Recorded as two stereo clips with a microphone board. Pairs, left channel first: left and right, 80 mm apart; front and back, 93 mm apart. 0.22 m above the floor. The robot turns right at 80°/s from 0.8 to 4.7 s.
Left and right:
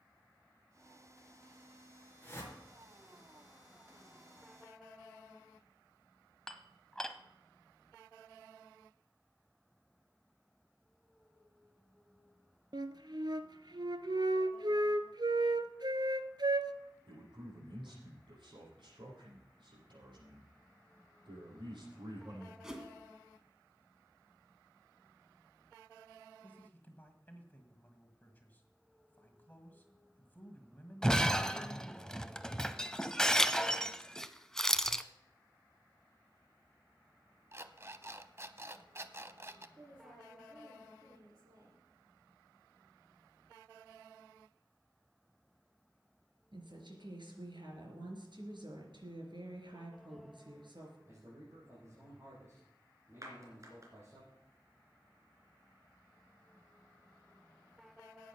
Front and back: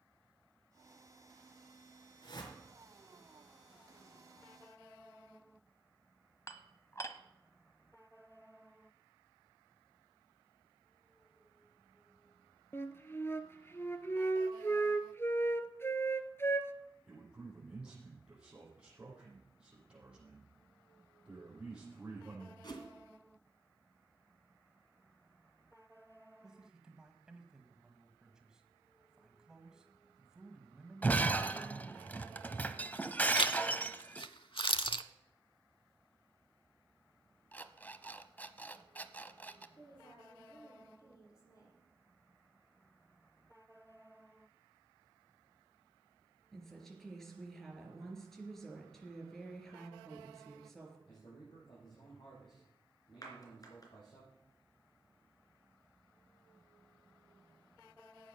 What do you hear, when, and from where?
2.2 s a whoosh: 25° left, 4 m; by 2.5 s 50° left, 4 m
6.5 s dishes clattering: 15° left, 0.7 m
12.7 s a flute: 65° right, 0.7 m
17.1 s a man speaking: 100° right, 7.5 m
22.6 s a whoosh: 10° right, 2 m
26.4 s a man speaking: 105° left, 1.6 m
31.0 s breaking glass: 25° left, 0.6 m
33.4 s a zipper: 5° left, 0.6 m
37.5 s an alarm clock: 60° right, 0.7 m
39.8 s a woman speaking: 50° right, 7 m
46.5 s a woman speaking: 85° right, 4 m
51.1 s a man speaking: 30° right, 6.5 m
53.2 s a clap: 45° right, 3 m